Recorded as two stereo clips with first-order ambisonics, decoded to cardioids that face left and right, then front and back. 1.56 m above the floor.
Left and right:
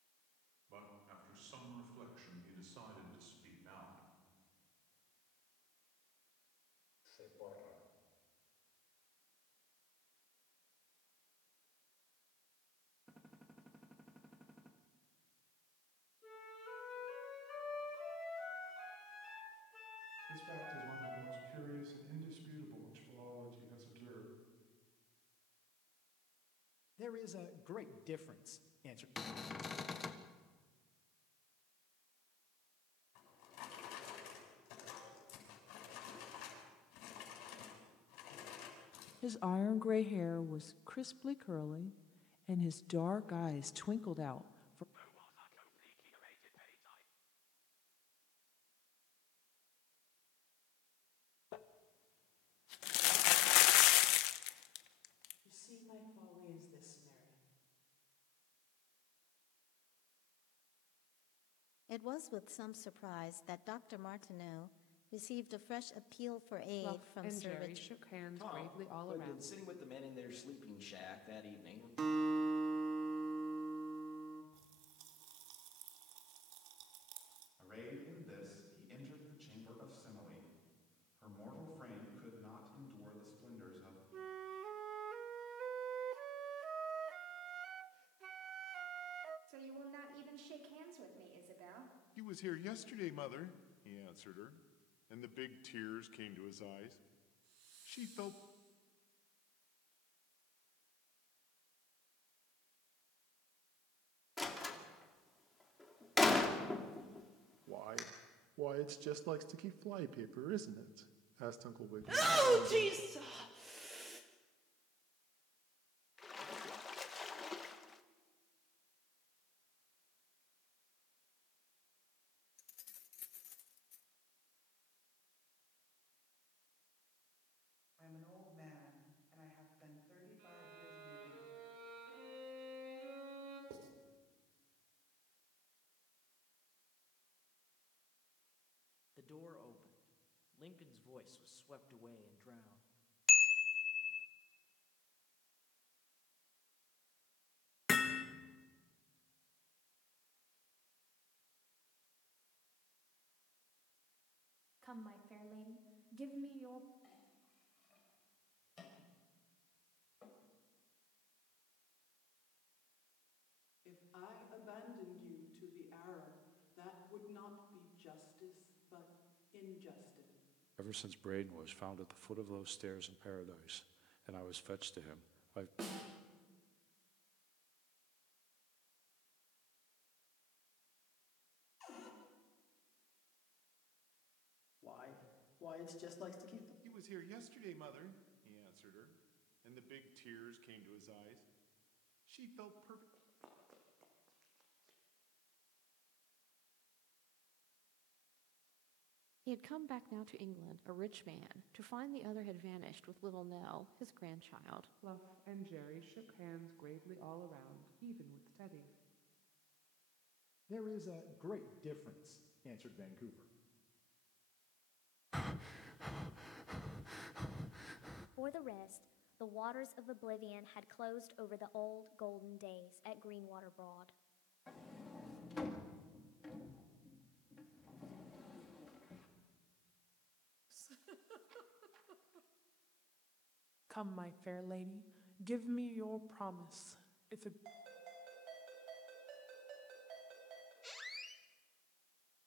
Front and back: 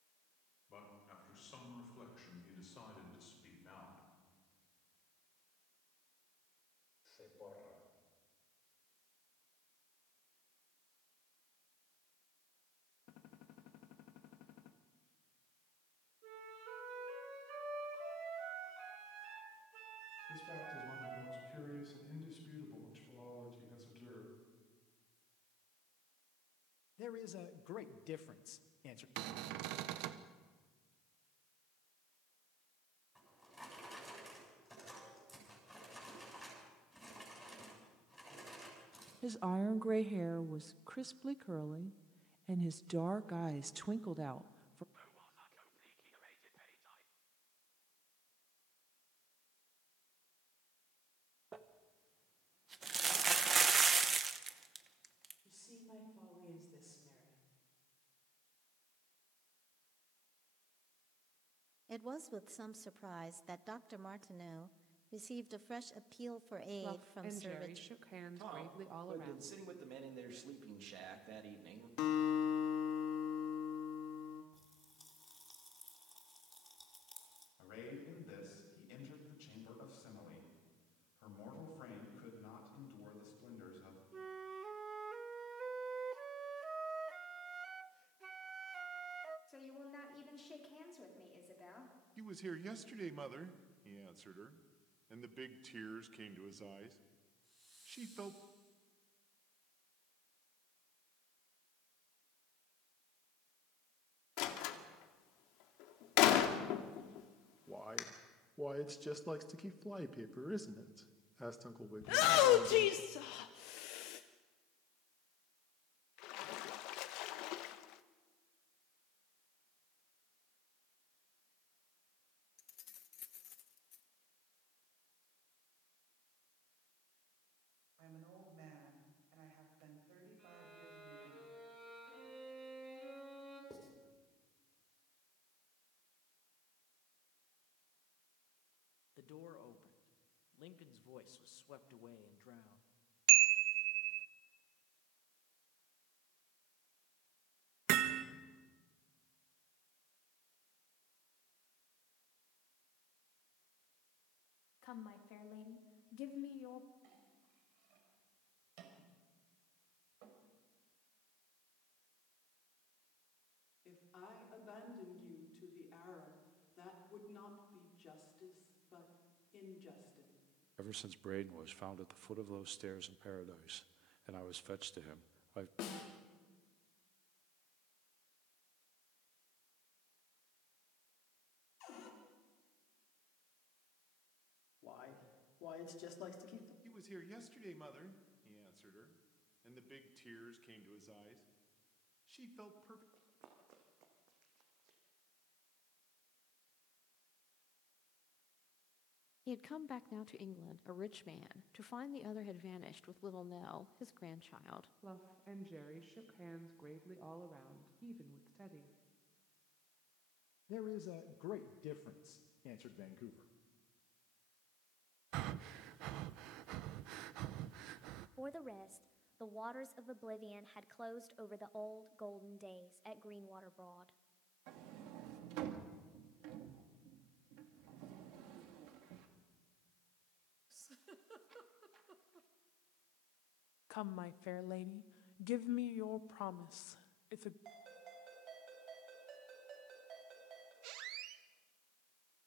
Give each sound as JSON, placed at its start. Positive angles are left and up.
{"t": 0.7, "sound": "a man speaking", "azimuth_deg": -60, "distance_m": 9.0}
{"t": 7.0, "sound": "a man speaking", "azimuth_deg": 75, "distance_m": 6.5}
{"t": 13.1, "sound": "a gunshot", "azimuth_deg": -10, "distance_m": 1.7}
{"t": 16.2, "sound": "a flute", "azimuth_deg": 165, "distance_m": 7.0}
{"t": 20.3, "sound": "a man speaking", "azimuth_deg": -80, "distance_m": 8.5}
{"t": 27.0, "sound": "a man speaking", "azimuth_deg": 40, "distance_m": 1.3}
{"t": 29.2, "sound": "a cupboard door", "azimuth_deg": 165, "distance_m": 1.2}
{"t": 33.1, "sound": "a drawer", "azimuth_deg": 90, "distance_m": 7.0}
{"t": 39.2, "sound": "a woman speaking", "azimuth_deg": 120, "distance_m": 0.5}
{"t": 44.9, "sound": "whispering", "azimuth_deg": 110, "distance_m": 0.5}
{"t": 51.5, "sound": "crumpling", "azimuth_deg": 110, "distance_m": 1.0}
{"t": 55.5, "sound": "a woman speaking", "azimuth_deg": 95, "distance_m": 5.0}
{"t": 61.9, "sound": "a woman speaking", "azimuth_deg": 105, "distance_m": 0.6}
{"t": 66.8, "sound": "a woman speaking", "azimuth_deg": 125, "distance_m": 1.3}
{"t": 68.4, "sound": "a man speaking", "azimuth_deg": 140, "distance_m": 3.0}
{"t": 72.0, "sound": "a guitar", "azimuth_deg": -30, "distance_m": 2.5}
{"t": 74.5, "sound": "a pop", "azimuth_deg": -90, "distance_m": 2.5}
{"t": 77.6, "sound": "a man speaking", "azimuth_deg": -5, "distance_m": 8.5}
{"t": 84.1, "sound": "a flute", "azimuth_deg": -120, "distance_m": 0.6}
{"t": 89.5, "sound": "a woman speaking", "azimuth_deg": -80, "distance_m": 4.5}
{"t": 92.2, "sound": "a man speaking", "azimuth_deg": 110, "distance_m": 1.3}
{"t": 97.4, "sound": "a hiss", "azimuth_deg": -95, "distance_m": 8.0}
{"t": 104.4, "sound": "a door slam", "azimuth_deg": 5, "distance_m": 2.0}
{"t": 107.7, "sound": "a man speaking", "azimuth_deg": -90, "distance_m": 1.3}
{"t": 112.0, "sound": "a shout", "azimuth_deg": -10, "distance_m": 1.0}
{"t": 116.2, "sound": "a splash", "azimuth_deg": 15, "distance_m": 1.1}
{"t": 122.6, "sound": "keys jangling", "azimuth_deg": 50, "distance_m": 1.0}
{"t": 128.0, "sound": "a woman speaking", "azimuth_deg": -170, "distance_m": 8.5}
{"t": 130.4, "sound": "a violin", "azimuth_deg": -105, "distance_m": 9.0}
{"t": 133.7, "sound": "writing", "azimuth_deg": -90, "distance_m": 3.5}
{"t": 139.2, "sound": "a man speaking", "azimuth_deg": 15, "distance_m": 1.6}
{"t": 143.3, "sound": "a chime", "azimuth_deg": 165, "distance_m": 0.7}
{"t": 147.9, "sound": "hammering", "azimuth_deg": 165, "distance_m": 1.7}
{"t": 154.8, "sound": "a woman speaking", "azimuth_deg": -15, "distance_m": 3.0}
{"t": 157.0, "sound": "a clink", "azimuth_deg": 165, "distance_m": 5.5}
{"t": 163.8, "sound": "a woman speaking", "azimuth_deg": 60, "distance_m": 5.0}
{"t": 170.8, "sound": "a man speaking", "azimuth_deg": -135, "distance_m": 0.6}
{"t": 175.8, "sound": "a snare drum", "azimuth_deg": -25, "distance_m": 4.0}
{"t": 181.8, "sound": "a cupboard door", "azimuth_deg": 30, "distance_m": 4.5}
{"t": 184.8, "sound": "a man speaking", "azimuth_deg": 35, "distance_m": 3.5}
{"t": 186.8, "sound": "a man speaking", "azimuth_deg": -95, "distance_m": 1.7}
{"t": 193.1, "sound": "running footsteps", "azimuth_deg": -150, "distance_m": 4.5}
{"t": 199.5, "sound": "a woman speaking", "azimuth_deg": -65, "distance_m": 0.5}
{"t": 205.0, "sound": "a woman speaking", "azimuth_deg": -100, "distance_m": 1.3}
{"t": 210.7, "sound": "a man speaking", "azimuth_deg": 15, "distance_m": 1.2}
{"t": 215.3, "sound": "breathing", "azimuth_deg": 180, "distance_m": 0.7}
{"t": 218.4, "sound": "a woman speaking", "azimuth_deg": 95, "distance_m": 0.6}
{"t": 224.7, "sound": "a sliding door", "azimuth_deg": 170, "distance_m": 1.9}
{"t": 230.7, "sound": "a giggle", "azimuth_deg": -115, "distance_m": 1.2}
{"t": 233.9, "sound": "a woman speaking", "azimuth_deg": -5, "distance_m": 0.8}
{"t": 237.7, "sound": "a ringtone", "azimuth_deg": -130, "distance_m": 8.0}
{"t": 240.8, "sound": "a squeak", "azimuth_deg": 180, "distance_m": 1.1}